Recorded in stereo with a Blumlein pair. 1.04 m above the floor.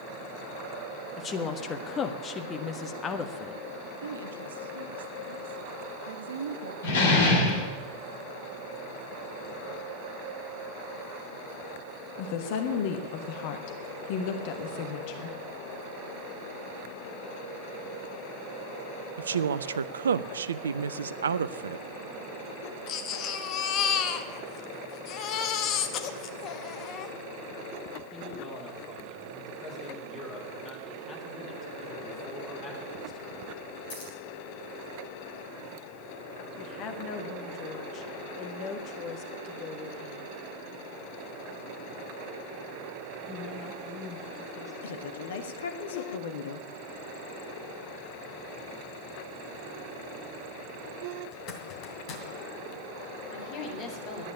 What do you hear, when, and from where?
1.2 s a woman speaking: 25° left, 1.4 m
4.0 s a woman speaking: 65° right, 1.1 m
6.8 s a door slam: 60° left, 3 m
12.2 s a woman speaking: 50° left, 1.3 m
19.2 s a woman speaking: 70° right, 0.5 m
22.9 s a baby crying: 35° left, 1.1 m
28.1 s a man speaking: 20° left, 4 m
33.9 s scissors: 60° left, 8.5 m
36.6 s a woman speaking: 35° left, 1.5 m
43.3 s a woman speaking: 10° left, 6 m
44.8 s a woman speaking: 60° left, 1.4 m
51.3 s a zipper: 40° left, 2.5 m
53.3 s a woman speaking: 40° left, 3 m